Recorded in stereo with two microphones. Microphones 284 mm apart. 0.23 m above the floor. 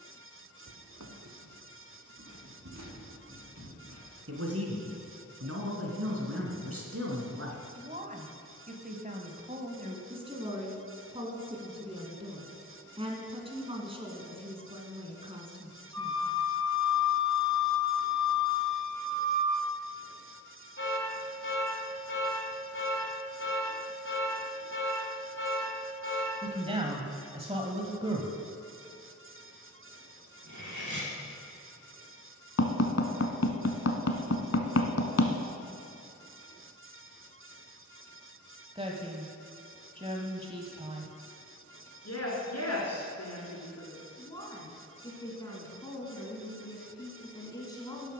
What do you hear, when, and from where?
0.7 s footsteps: 75° right (ahead or behind), 1.6 m; by 4.2 s 60° right (ahead or behind), 4.5 m
4.3 s a man speaking: 55° right (ahead or behind), 2 m
7.8 s a woman speaking: 30° right (ahead or behind), 1.2 m
10.1 s a woman speaking: 20° right (ahead or behind), 1.9 m
15.9 s a flute: 50° right (ahead or behind), 4.5 m
20.8 s an alarm: 40° left (ahead or behind), 2.5 m
26.4 s a man speaking: 20° right (ahead or behind), 1.0 m
30.4 s cutlery clinking: 80° right, 4.5 m
32.6 s tapping: 55° left (ahead or behind), 1.0 m
38.8 s a woman speaking: 20° right (ahead or behind), 1.0 m
42.0 s a woman speaking: 60° left (ahead or behind), 3 m
44.2 s a woman speaking: 15° left (ahead or behind), 2.5 m